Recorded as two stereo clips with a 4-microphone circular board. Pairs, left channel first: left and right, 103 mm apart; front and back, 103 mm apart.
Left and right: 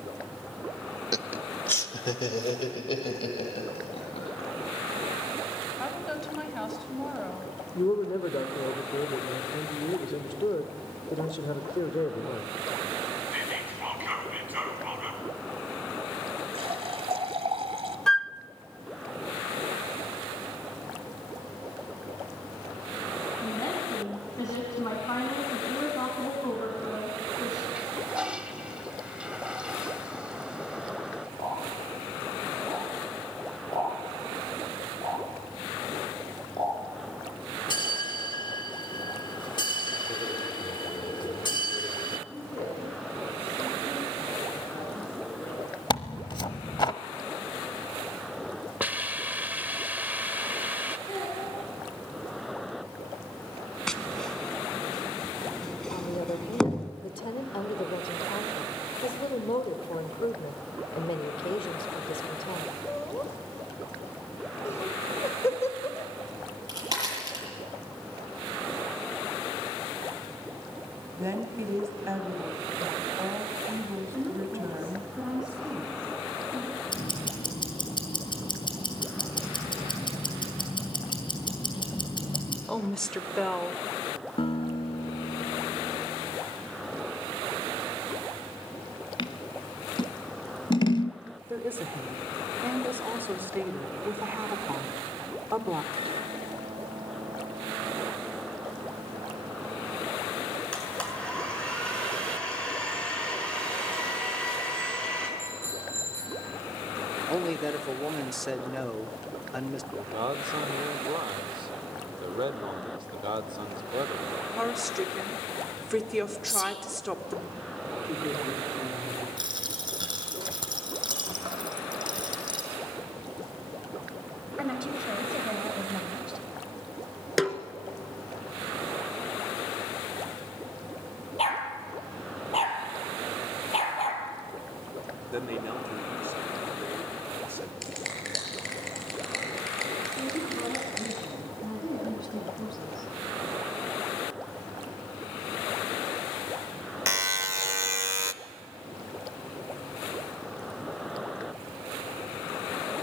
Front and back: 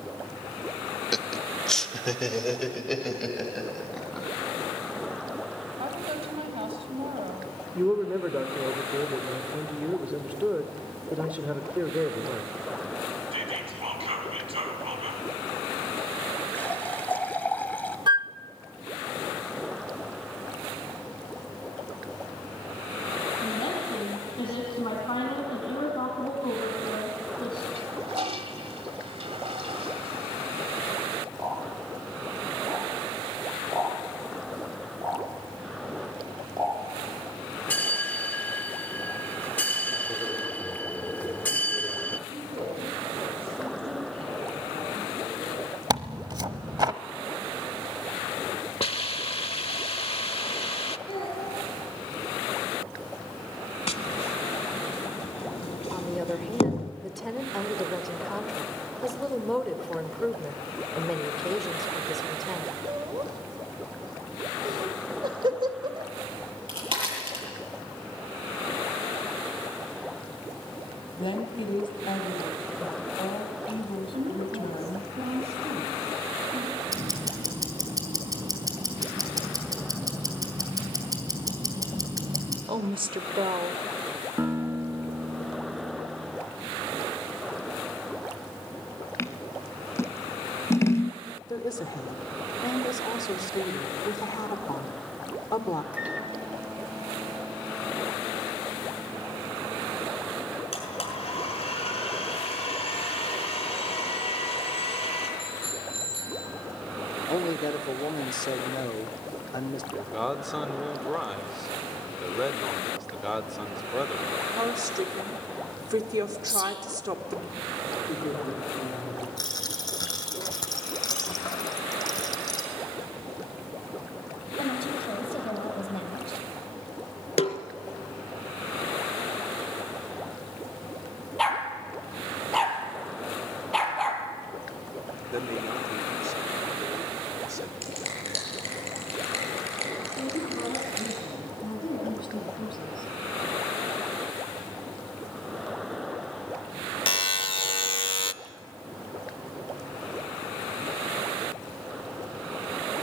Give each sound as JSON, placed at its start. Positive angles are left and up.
{"t": 1.1, "sound": "laughter", "azimuth_deg": -85, "distance_m": 0.8}
{"t": 5.8, "sound": "a woman speaking", "azimuth_deg": 180, "distance_m": 3.0}
{"t": 7.7, "sound": "a man speaking", "azimuth_deg": 110, "distance_m": 1.3}
{"t": 13.3, "sound": "whispering", "azimuth_deg": -165, "distance_m": 5.0}
{"t": 16.5, "sound": "a running tap", "azimuth_deg": -75, "distance_m": 1.7}
{"t": 18.1, "sound": "a flute", "azimuth_deg": 170, "distance_m": 0.6}
{"t": 23.4, "sound": "a woman speaking", "azimuth_deg": 35, "distance_m": 3.5}
{"t": 27.7, "sound": "a toilet flushing", "azimuth_deg": -170, "distance_m": 1.6}
{"t": 31.4, "sound": "a pop", "azimuth_deg": 130, "distance_m": 9.0}
{"t": 37.7, "sound": "a bell", "azimuth_deg": 70, "distance_m": 0.8}
{"t": 42.3, "sound": "a man speaking", "azimuth_deg": 160, "distance_m": 6.5}
{"t": 45.9, "sound": "tearing paper", "azimuth_deg": 135, "distance_m": 0.8}
{"t": 48.8, "sound": "a hiss", "azimuth_deg": -20, "distance_m": 0.9}
{"t": 51.1, "sound": "a child speaking", "azimuth_deg": 35, "distance_m": 7.5}
{"t": 53.9, "sound": "tapping", "azimuth_deg": 5, "distance_m": 1.4}
{"t": 55.9, "sound": "a woman speaking", "azimuth_deg": 90, "distance_m": 1.3}
{"t": 62.9, "sound": "laughter", "azimuth_deg": 150, "distance_m": 2.5}
{"t": 66.3, "sound": "a crack", "azimuth_deg": -145, "distance_m": 9.5}
{"t": 71.2, "sound": "a woman speaking", "azimuth_deg": -30, "distance_m": 3.5}
{"t": 74.1, "sound": "a woman speaking", "azimuth_deg": -170, "distance_m": 5.0}
{"t": 76.9, "sound": "ticking", "azimuth_deg": 130, "distance_m": 4.0}
{"t": 82.7, "sound": "a woman speaking", "azimuth_deg": 175, "distance_m": 1.1}
{"t": 84.4, "sound": "a guitar", "azimuth_deg": 115, "distance_m": 1.1}
{"t": 89.2, "sound": "scissors", "azimuth_deg": 60, "distance_m": 0.7}
{"t": 91.5, "sound": "a woman speaking", "azimuth_deg": -30, "distance_m": 1.7}
{"t": 95.9, "sound": "a microwave", "azimuth_deg": -100, "distance_m": 3.0}
{"t": 100.7, "sound": "a blender", "azimuth_deg": 10, "distance_m": 6.5}
{"t": 105.4, "sound": "a bicycle bell", "azimuth_deg": 155, "distance_m": 9.5}
{"t": 107.3, "sound": "a man speaking", "azimuth_deg": 5, "distance_m": 0.8}
{"t": 109.9, "sound": "a man speaking", "azimuth_deg": -90, "distance_m": 1.1}
{"t": 114.6, "sound": "a woman speaking", "azimuth_deg": 180, "distance_m": 1.4}
{"t": 116.5, "sound": "whispering", "azimuth_deg": 175, "distance_m": 2.0}
{"t": 118.0, "sound": "a man speaking", "azimuth_deg": -10, "distance_m": 7.0}
{"t": 119.4, "sound": "a dropped coin", "azimuth_deg": -50, "distance_m": 3.0}
{"t": 124.6, "sound": "a woman speaking", "azimuth_deg": -10, "distance_m": 2.5}
{"t": 127.4, "sound": "a snare drum", "azimuth_deg": 0, "distance_m": 1.7}
{"t": 131.4, "sound": "a dog barking", "azimuth_deg": 85, "distance_m": 3.5}
{"t": 135.3, "sound": "a man speaking", "azimuth_deg": -145, "distance_m": 1.6}
{"t": 137.8, "sound": "a finger snap", "azimuth_deg": 175, "distance_m": 6.5}
{"t": 140.2, "sound": "a woman speaking", "azimuth_deg": 40, "distance_m": 6.0}
{"t": 147.1, "sound": "a buzzer", "azimuth_deg": -30, "distance_m": 0.7}